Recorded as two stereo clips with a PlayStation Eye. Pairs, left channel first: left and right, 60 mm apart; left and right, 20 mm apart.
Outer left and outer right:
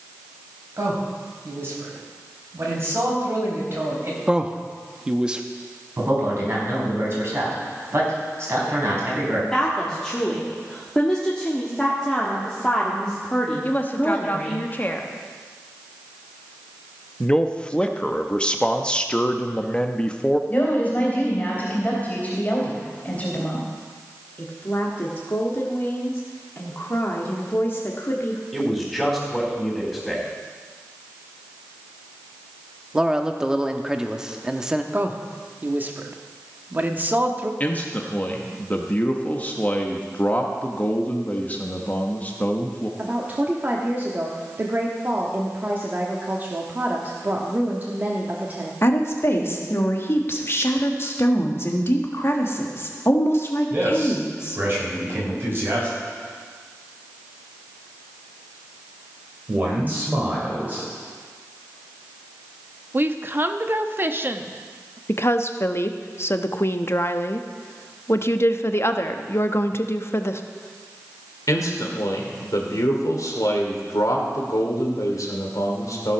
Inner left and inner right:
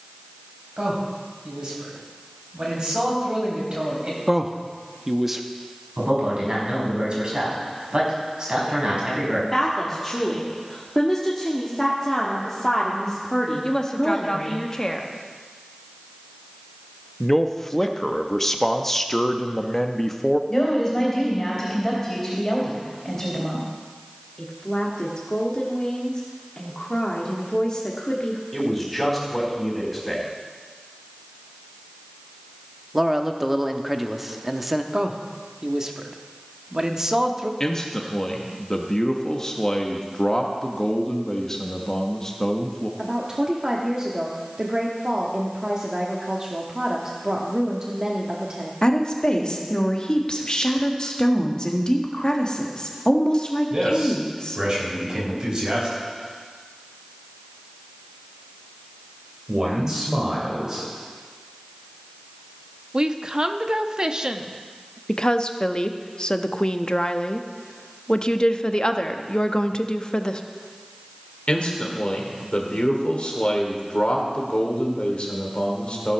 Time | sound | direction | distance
0.8 | a man speaking | 45° right (ahead or behind) | 4 m
4.3 | a man speaking | 15° right (ahead or behind) | 0.8 m
6.0 | a man speaking | 45° right (ahead or behind) | 4.5 m
9.5 | a woman speaking | 15° left (ahead or behind) | 1.3 m
13.6 | a woman speaking | 30° left (ahead or behind) | 1.0 m
17.2 | a man speaking | 15° left (ahead or behind) | 0.7 m
20.5 | a woman speaking | 25° left (ahead or behind) | 3 m
24.4 | a woman speaking | 40° left (ahead or behind) | 1.2 m
28.5 | a man speaking | 5° left (ahead or behind) | 3.5 m
32.9 | a man speaking | 10° right (ahead or behind) | 0.8 m
34.9 | a man speaking | 30° right (ahead or behind) | 1.0 m
37.6 | a man speaking | 25° left (ahead or behind) | 0.9 m
43.0 | a woman speaking | 30° right (ahead or behind) | 1.1 m
48.8 | a woman speaking | 45° left (ahead or behind) | 1.4 m
53.7 | a man speaking | 40° right (ahead or behind) | 4.5 m
59.5 | a man speaking | 30° right (ahead or behind) | 4 m
62.9 | a woman speaking | 40° right (ahead or behind) | 0.7 m
65.1 | a woman speaking | 45° left (ahead or behind) | 0.6 m
71.5 | a man speaking | 70° left (ahead or behind) | 2 m